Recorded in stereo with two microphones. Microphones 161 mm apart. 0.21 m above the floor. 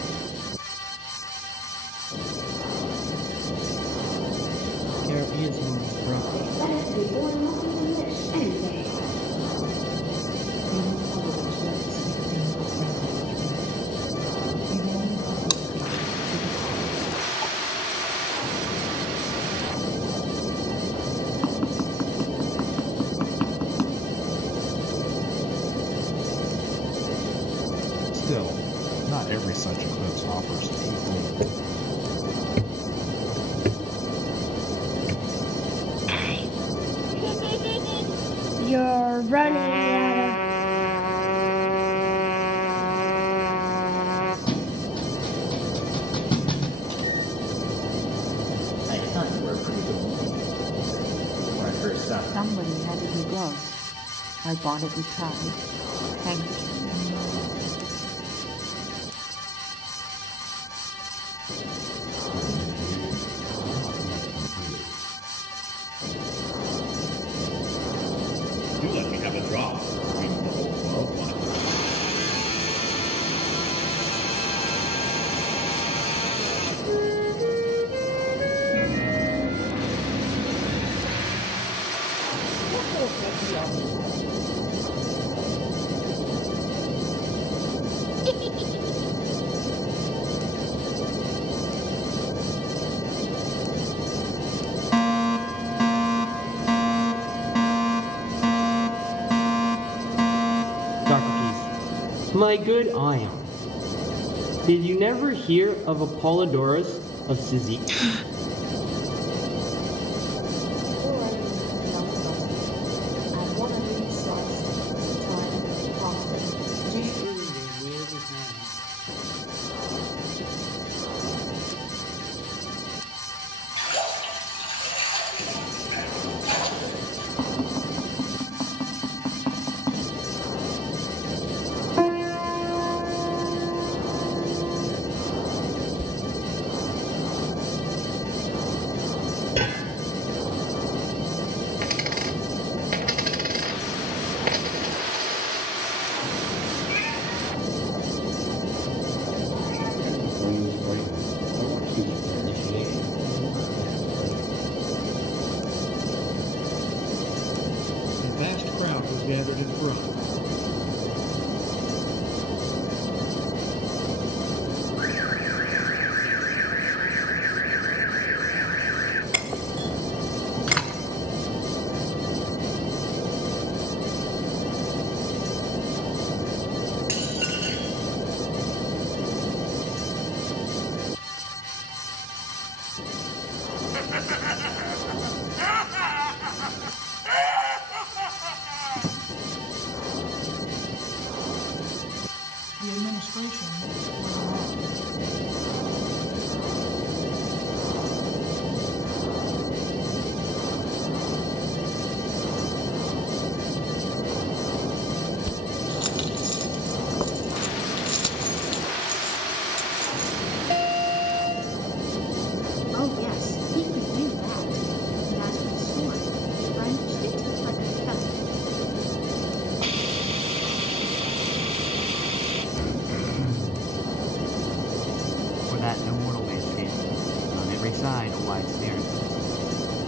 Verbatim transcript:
Carrot is home, broccoli. That is the boy not even miss anything. Still, not every such eclipse offers equal. You're running out of... I thought you were a pretty good movie, when I first saw it. Somebody handed me gloves. I bought it with pride. Thank you. You let me have a drop. Sweet little love one. Socrates, my good Ion, did you never hear of Apollodorus of Cyzicus? Vast crowd was gathered in front. The administration went along. Oh yes, he could do that. And as for the sword, he brandished it like a feather. That no mortal may escape. On every side a wide snare exists.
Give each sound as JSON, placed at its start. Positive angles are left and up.
{"t": 4.9, "sound": "a man speaking", "side_deg": 60, "distance_m": 4.5}
{"t": 6.3, "sound": "a woman speaking", "side_deg": 75, "distance_m": 7.5}
{"t": 10.7, "sound": "a woman speaking", "side_deg": 5, "distance_m": 5.0}
{"t": 15.5, "sound": "chewing", "side_deg": 25, "distance_m": 0.7}
{"t": 21.4, "sound": "tapping", "side_deg": 10, "distance_m": 2.5}
{"t": 28.1, "sound": "a man speaking", "side_deg": 20, "distance_m": 1.7}
{"t": 31.4, "sound": "footsteps", "side_deg": -70, "distance_m": 0.6}
{"t": 36.1, "sound": "a child speaking", "side_deg": -5, "distance_m": 0.7}
{"t": 39.4, "sound": "a trumpet", "side_deg": 55, "distance_m": 0.9}
{"t": 44.5, "sound": "a thud", "side_deg": 30, "distance_m": 1.8}
{"t": 46.8, "sound": "a microwave", "side_deg": -35, "distance_m": 1.4}
{"t": 48.9, "sound": "a man speaking", "side_deg": -15, "distance_m": 8.0}
{"t": 52.3, "sound": "a woman speaking", "side_deg": -15, "distance_m": 1.1}
{"t": 56.7, "sound": "a ringtone", "side_deg": 75, "distance_m": 4.0}
{"t": 62.3, "sound": "a man speaking", "side_deg": 35, "distance_m": 6.5}
{"t": 68.8, "sound": "a man speaking", "side_deg": 60, "distance_m": 4.0}
{"t": 71.4, "sound": "a blender", "side_deg": 40, "distance_m": 2.0}
{"t": 76.9, "sound": "a flute", "side_deg": -50, "distance_m": 2.5}
{"t": 78.7, "sound": "a chime", "side_deg": -30, "distance_m": 3.5}
{"t": 82.7, "sound": "a man speaking", "side_deg": 45, "distance_m": 4.0}
{"t": 88.2, "sound": "a giggle", "side_deg": -5, "distance_m": 0.9}
{"t": 94.9, "sound": "a fire alarm", "side_deg": 0, "distance_m": 2.5}
{"t": 101.1, "sound": "a man speaking", "side_deg": -40, "distance_m": 1.3}
{"t": 107.9, "sound": "a gasp", "side_deg": 0, "distance_m": 0.8}
{"t": 111.0, "sound": "a woman speaking", "side_deg": -35, "distance_m": 8.0}
{"t": 117.2, "sound": "a man speaking", "side_deg": -45, "distance_m": 2.5}
{"t": 123.7, "sound": "a splash", "side_deg": 35, "distance_m": 4.0}
{"t": 127.4, "sound": "tapping", "side_deg": 25, "distance_m": 7.5}
{"t": 132.0, "sound": "a piano", "side_deg": -10, "distance_m": 0.6}
{"t": 136.0, "sound": "knocking", "side_deg": -45, "distance_m": 4.0}
{"t": 141.8, "sound": "a dropped coin", "side_deg": -60, "distance_m": 1.1}
{"t": 146.9, "sound": "a cat meowing", "side_deg": 25, "distance_m": 7.5}
{"t": 150.0, "sound": "a man speaking", "side_deg": -30, "distance_m": 4.0}
{"t": 152.3, "sound": "a man speaking", "side_deg": 35, "distance_m": 8.0}
{"t": 158.2, "sound": "a man speaking", "side_deg": 45, "distance_m": 2.0}
{"t": 165.0, "sound": "an alarm", "side_deg": 25, "distance_m": 1.1}
{"t": 169.3, "sound": "breaking glass", "side_deg": -10, "distance_m": 1.1}
{"t": 170.7, "sound": "a door slam", "side_deg": 5, "distance_m": 2.5}
{"t": 177.1, "sound": "dishes clattering", "side_deg": -15, "distance_m": 2.5}
{"t": 183.9, "sound": "laughter", "side_deg": -15, "distance_m": 1.9}
{"t": 188.9, "sound": "a drawer", "side_deg": -20, "distance_m": 1.7}
{"t": 192.8, "sound": "a woman speaking", "side_deg": -35, "distance_m": 1.5}
{"t": 205.4, "sound": "keys jangling", "side_deg": 35, "distance_m": 1.5}
{"t": 210.7, "sound": "an alarm", "side_deg": -30, "distance_m": 6.0}
{"t": 212.9, "sound": "a woman speaking", "side_deg": 25, "distance_m": 2.5}
{"t": 219.8, "sound": "a hiss", "side_deg": -40, "distance_m": 1.0}
{"t": 222.8, "sound": "throat clearing", "side_deg": 50, "distance_m": 7.5}
{"t": 225.7, "sound": "a man speaking", "side_deg": 15, "distance_m": 1.5}